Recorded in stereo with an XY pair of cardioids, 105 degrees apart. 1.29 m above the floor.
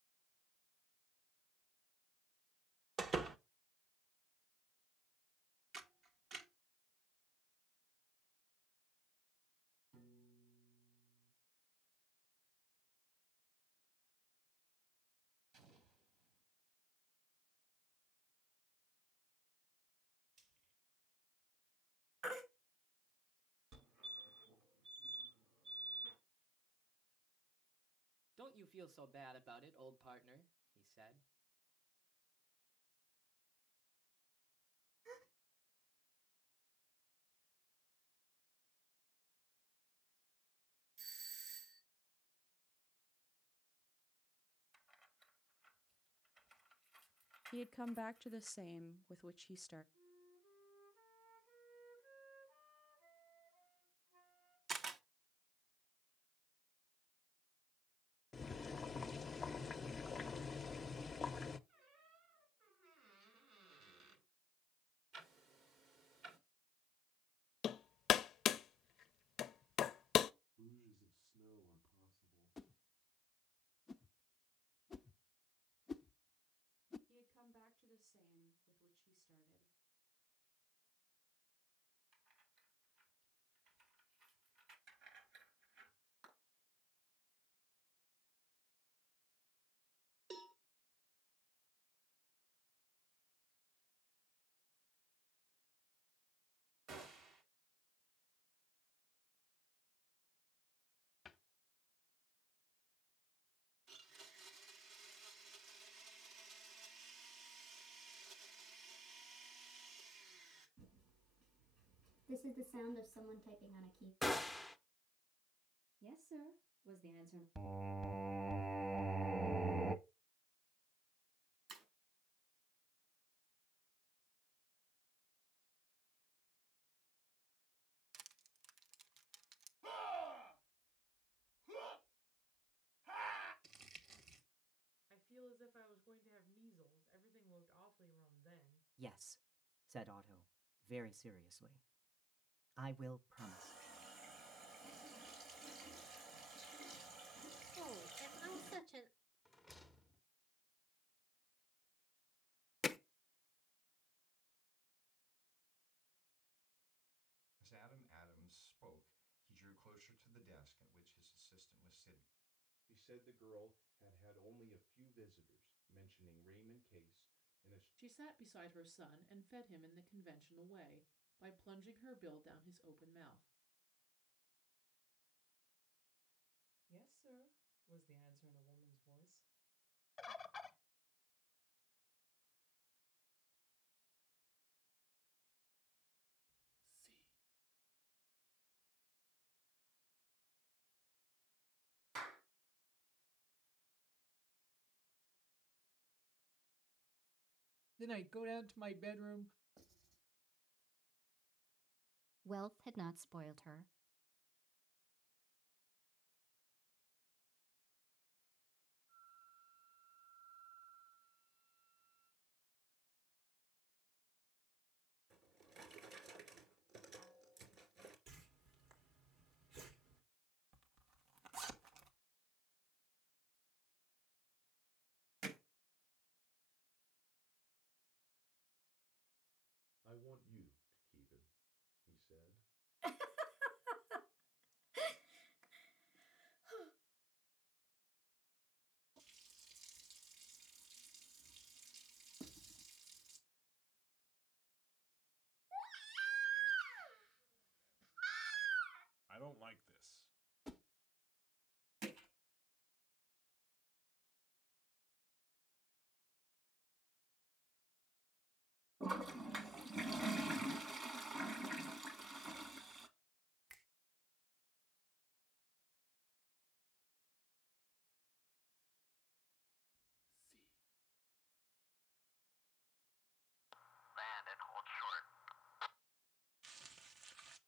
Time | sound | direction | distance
3.0 | a door slam | 35° right | 1.1 m
5.7 | a camera shutter | 60° right | 1.7 m
9.9 | a piano | 65° right | 4.5 m
15.5 | an explosion | 65° right | 4 m
20.4 | frying | 60° right | 4 m
22.2 | a baby crying | 60° right | 3.5 m
23.7 | a fire alarm | 70° right | 6.5 m
28.4 | a man speaking | 55° right | 1.4 m
35.0 | a gasp | 60° right | 2.5 m
41.0 | a doorbell | 55° right | 1.5 m
44.7 | keys jangling | 20° right | 1.2 m
47.5 | a woman speaking | 5° left | 0.6 m
49.9 | a flute | 70° right | 5 m
54.7 | a camera shutter | 40° right | 1.0 m
58.3 | boiling | 35° left | 0.7 m
61.7 | a squeak | 65° right | 5 m
65.1 | ticking | 65° right | 2.5 m
67.6 | hammering | 65° left | 0.5 m
70.6 | a man speaking | 70° right | 2 m
72.6 | a whoosh | 30° left | 0.5 m
77.1 | a woman speaking | 65° right | 4.5 m
82.1 | keys jangling | 65° right | 3.5 m
84.9 | keys jangling | 65° right | 6 m
86.2 | a clap | 65° right | 6 m
90.3 | a cowbell | 45° right | 1.4 m
96.9 | a gunshot | 70° right | 2 m
101.2 | a cupboard door | 45° left | 0.9 m
103.9 | a blender | 65° right | 1.7 m
110.8 | typing on a keyboard | 60° right | 4 m
114.2 | a gunshot | 5° left | 0.8 m
116.0 | a woman speaking | 55° right | 3 m
117.5 | singing | 20° right | 1.2 m
121.7 | breaking glass | 65° right | 5 m
128.1 | crushing | 60° right | 0.7 m
129.8 | a scream | 65° right | 3.5 m
133.6 | crumpling | 50° right | 1.9 m
135.1 | a woman speaking | 65° right | 4.5 m
139.0 | a man speaking | 40° right | 0.8 m
143.4 | a running tap | 60° right | 4.5 m
147.8 | a woman speaking | 55° right | 1.6 m
149.4 | a rattle | straight ahead | 0.9 m
152.8 | hammering | 25° left | 0.9 m
157.6 | a man speaking | 65° right | 4 m
162.9 | a man speaking | 65° right | 5 m
168.0 | a woman speaking | 55° right | 3.5 m
176.9 | a woman speaking | 60° right | 4.5 m
180.2 | a bird | 25° left | 1.0 m
186.5 | whispering | 70° right | 2.5 m
192.2 | a clap | 65° right | 4.5 m
198.0 | a woman speaking | 50° right | 1.1 m
199.8 | writing | 60° right | 3 m
202.4 | a woman speaking | 40° right | 0.5 m
209.1 | a flute | 65° right | 5 m
215.3 | a drawer | 55° right | 3 m
218.3 | a whoosh | 70° right | 2.5 m
220.7 | a zipper | 70° right | 1.3 m
225.4 | hammering | 70° right | 4.5 m
230.0 | a man speaking | 60° right | 4 m
233.0 | a giggle | 60° right | 1.5 m
239.2 | a running tap | 65° right | 1.6 m
242.4 | writing | 55° right | 2.5 m
245.7 | a baby crying | 55° right | 3 m
249.3 | a man speaking | 25° right | 1.3 m
250.7 | a whoosh | 5° right | 0.9 m
252.0 | hammering | 70° right | 5 m
259.0 | a toilet flushing | 35° right | 1.6 m
263.7 | a finger snap | 40° right | 1.2 m
269.9 | whispering | 25° left | 0.7 m
273.7 | a man speaking | 40° left | 0.6 m
276.6 | crumpling | 45° right | 1.0 m